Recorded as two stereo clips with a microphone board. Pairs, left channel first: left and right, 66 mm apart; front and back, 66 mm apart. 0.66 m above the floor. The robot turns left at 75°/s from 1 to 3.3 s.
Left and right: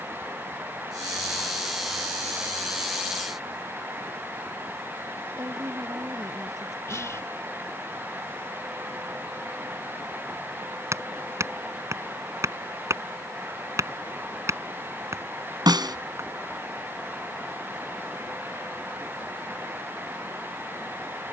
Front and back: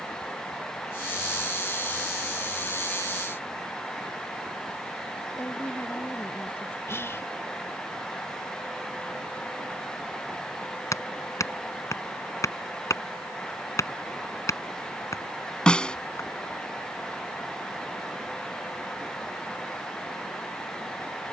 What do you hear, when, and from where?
5.4 s a woman speaking: 60° right
6.9 s whispering: 45° left
10.9 s hammering: 45° right
15.7 s a snare drum: 80° right